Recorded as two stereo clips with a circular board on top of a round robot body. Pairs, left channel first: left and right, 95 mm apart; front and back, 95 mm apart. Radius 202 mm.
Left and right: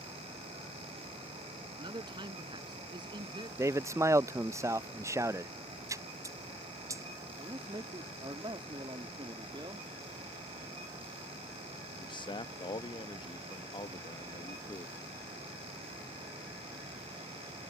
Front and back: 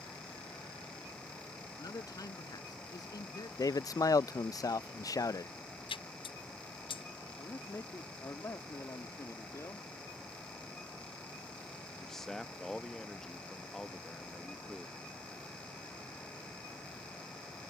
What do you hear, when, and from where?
1.8 s a man speaking: 50° right
3.6 s a man speaking: 40° right
5.9 s a splash: 30° right
7.4 s a man speaking: 60° right
12.0 s a man speaking: 85° left